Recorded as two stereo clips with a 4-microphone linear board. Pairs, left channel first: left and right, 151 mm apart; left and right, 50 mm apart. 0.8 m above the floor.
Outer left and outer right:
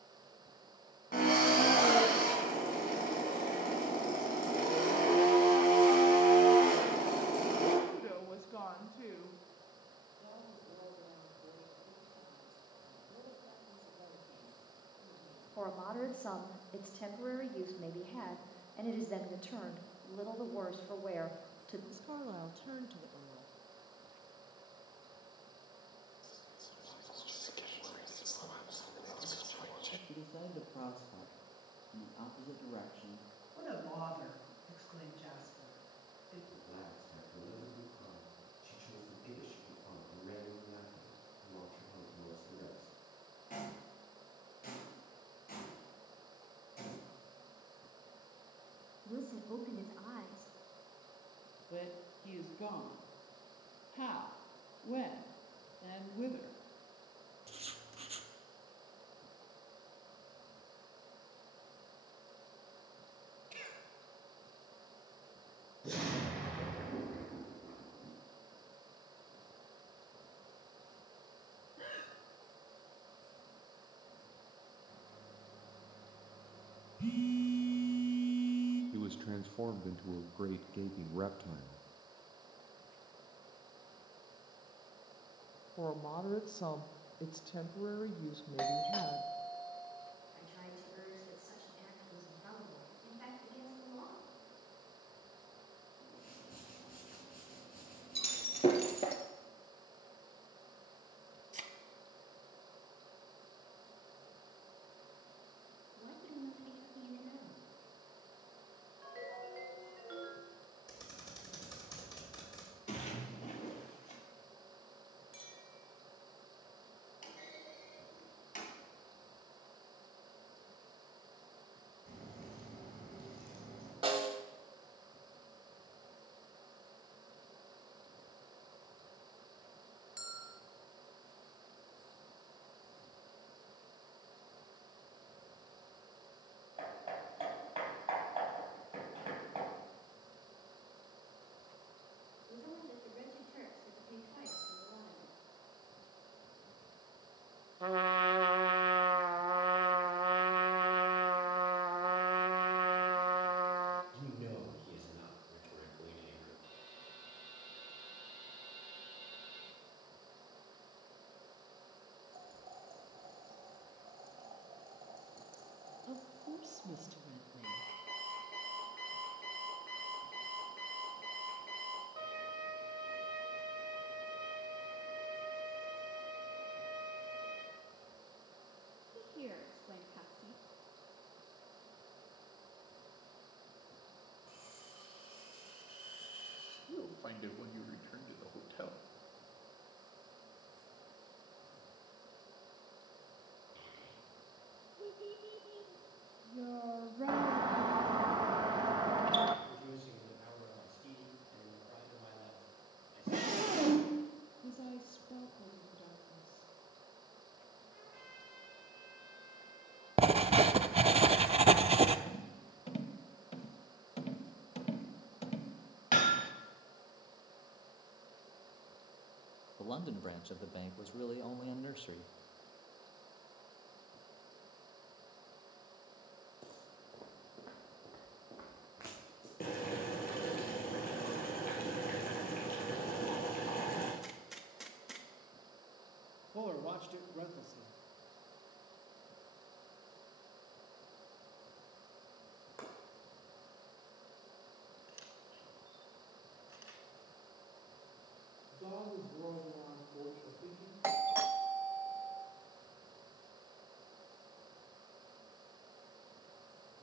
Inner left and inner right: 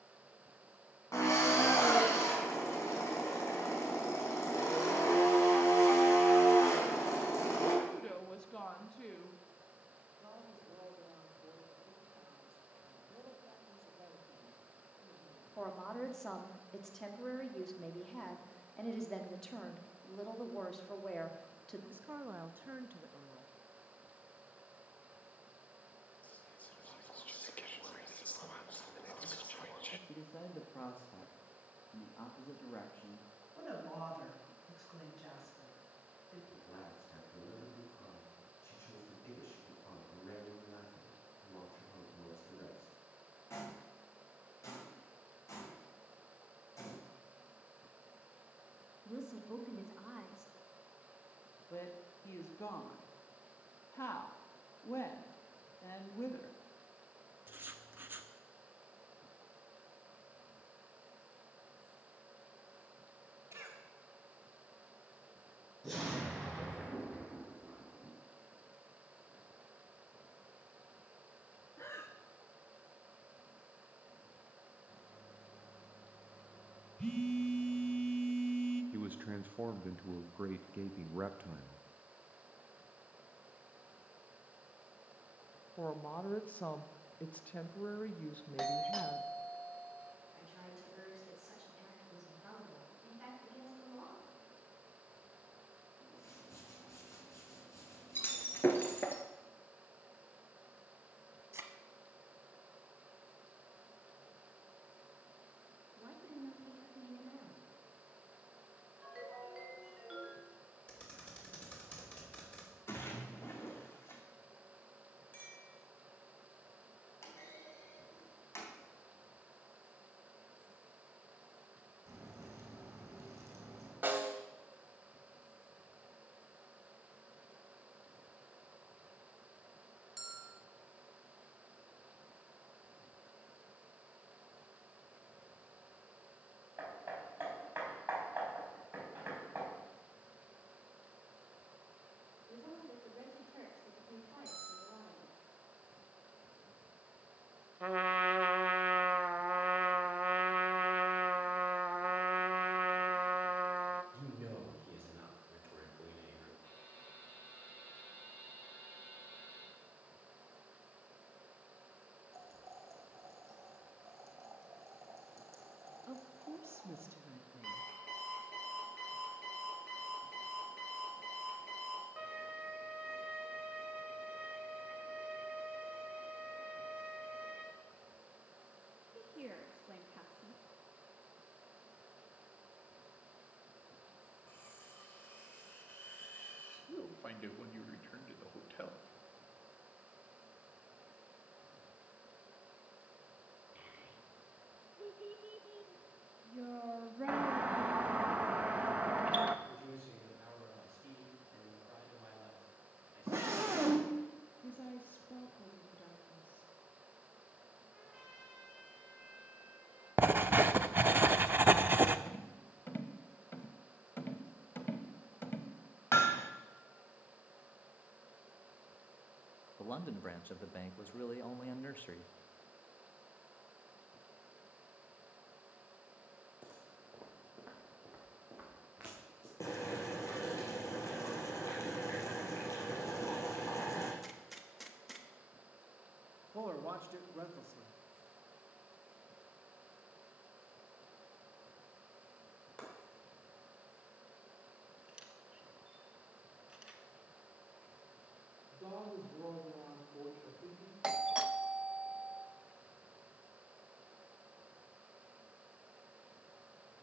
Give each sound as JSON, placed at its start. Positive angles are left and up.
{"t": 1.1, "sound": "a drill", "side_deg": 75, "distance_m": 3.5}
{"t": 7.8, "sound": "a woman speaking", "side_deg": 15, "distance_m": 1.0}
{"t": 10.1, "sound": "a woman speaking", "side_deg": -75, "distance_m": 2.5}
{"t": 15.6, "sound": "a woman speaking", "side_deg": 10, "distance_m": 1.6}
{"t": 21.9, "sound": "a woman speaking", "side_deg": -40, "distance_m": 0.8}
{"t": 26.2, "sound": "whispering", "side_deg": 30, "distance_m": 0.8}
{"t": 30.1, "sound": "a man speaking", "side_deg": 40, "distance_m": 1.0}
{"t": 33.5, "sound": "a woman speaking", "side_deg": 0, "distance_m": 6.0}
{"t": 36.5, "sound": "a man speaking", "side_deg": 60, "distance_m": 5.5}
{"t": 43.5, "sound": "footsteps", "side_deg": 60, "distance_m": 3.0}
{"t": 49.0, "sound": "a woman speaking", "side_deg": -15, "distance_m": 1.7}
{"t": 51.7, "sound": "a woman speaking", "side_deg": 60, "distance_m": 1.3}
{"t": 57.5, "sound": "writing", "side_deg": -40, "distance_m": 0.9}
{"t": 63.5, "sound": "a cough", "side_deg": -60, "distance_m": 2.5}
{"t": 65.8, "sound": "an explosion", "side_deg": 5, "distance_m": 6.5}
{"t": 71.8, "sound": "breathing", "side_deg": 55, "distance_m": 1.0}
{"t": 74.9, "sound": "a microwave", "side_deg": 5, "distance_m": 2.0}
{"t": 77.0, "sound": "a phone buzzing", "side_deg": 15, "distance_m": 0.9}
{"t": 78.9, "sound": "a man speaking", "side_deg": -35, "distance_m": 0.5}
{"t": 85.8, "sound": "a woman speaking", "side_deg": 30, "distance_m": 0.7}
{"t": 88.6, "sound": "a doorbell", "side_deg": 10, "distance_m": 0.9}
{"t": 90.3, "sound": "a woman speaking", "side_deg": -15, "distance_m": 8.5}
{"t": 96.0, "sound": "a whoosh", "side_deg": 75, "distance_m": 4.5}
{"t": 98.2, "sound": "breaking glass", "side_deg": 40, "distance_m": 1.8}
{"t": 101.5, "sound": "a thud", "side_deg": -55, "distance_m": 1.0}
{"t": 106.0, "sound": "a woman speaking", "side_deg": -60, "distance_m": 1.8}
{"t": 109.0, "sound": "a ringtone", "side_deg": -15, "distance_m": 4.0}
{"t": 110.9, "sound": "typing on a keyboard", "side_deg": 25, "distance_m": 3.0}
{"t": 112.9, "sound": "a splash", "side_deg": 55, "distance_m": 2.5}
{"t": 115.3, "sound": "a clink", "side_deg": 40, "distance_m": 2.5}
{"t": 117.2, "sound": "a clunk", "side_deg": 65, "distance_m": 3.0}
{"t": 122.1, "sound": "a crack", "side_deg": -75, "distance_m": 4.0}
{"t": 124.0, "sound": "a snare drum", "side_deg": -40, "distance_m": 1.4}
{"t": 130.2, "sound": "a bell", "side_deg": -5, "distance_m": 1.2}
{"t": 136.8, "sound": "hammering", "side_deg": -40, "distance_m": 4.5}
{"t": 142.5, "sound": "a woman speaking", "side_deg": -70, "distance_m": 3.5}
{"t": 144.4, "sound": "a bell", "side_deg": -15, "distance_m": 7.5}
{"t": 147.8, "sound": "a trumpet", "side_deg": -30, "distance_m": 0.7}
{"t": 154.1, "sound": "a man speaking", "side_deg": -40, "distance_m": 2.5}
{"t": 156.6, "sound": "a buzzer", "side_deg": 55, "distance_m": 4.5}
{"t": 162.3, "sound": "boiling", "side_deg": -70, "distance_m": 2.0}
{"t": 166.1, "sound": "a woman speaking", "side_deg": -50, "distance_m": 1.2}
{"t": 167.6, "sound": "an alarm clock", "side_deg": 10, "distance_m": 5.5}
{"t": 172.2, "sound": "a violin", "side_deg": -35, "distance_m": 3.0}
{"t": 179.2, "sound": "a woman speaking", "side_deg": -25, "distance_m": 0.9}
{"t": 184.5, "sound": "cutlery clinking", "side_deg": 40, "distance_m": 2.0}
{"t": 186.9, "sound": "a man speaking", "side_deg": 30, "distance_m": 1.1}
{"t": 193.8, "sound": "a child speaking", "side_deg": -30, "distance_m": 0.9}
{"t": 197.3, "sound": "a doorbell", "side_deg": -30, "distance_m": 1.0}
{"t": 199.7, "sound": "a man speaking", "side_deg": -40, "distance_m": 5.5}
{"t": 203.3, "sound": "a scream", "side_deg": -60, "distance_m": 1.3}
{"t": 204.6, "sound": "a woman speaking", "side_deg": 35, "distance_m": 1.4}
{"t": 207.9, "sound": "a trumpet", "side_deg": -15, "distance_m": 5.0}
{"t": 210.2, "sound": "writing", "side_deg": -45, "distance_m": 0.6}
{"t": 212.3, "sound": "a rattle", "side_deg": 45, "distance_m": 0.8}
{"t": 216.1, "sound": "hammering", "side_deg": 60, "distance_m": 1.1}
{"t": 219.8, "sound": "a man speaking", "side_deg": 35, "distance_m": 0.6}
{"t": 226.6, "sound": "footsteps", "side_deg": -30, "distance_m": 3.0}
{"t": 229.6, "sound": "boiling", "side_deg": 75, "distance_m": 3.5}
{"t": 234.2, "sound": "a gunshot", "side_deg": 0, "distance_m": 1.4}
{"t": 236.5, "sound": "a man speaking", "side_deg": -55, "distance_m": 1.2}
{"t": 242.8, "sound": "chopping", "side_deg": 15, "distance_m": 3.5}
{"t": 245.1, "sound": "a camera shutter", "side_deg": -15, "distance_m": 1.6}
{"t": 248.7, "sound": "a woman speaking", "side_deg": -40, "distance_m": 2.0}
{"t": 251.0, "sound": "a doorbell", "side_deg": -15, "distance_m": 0.8}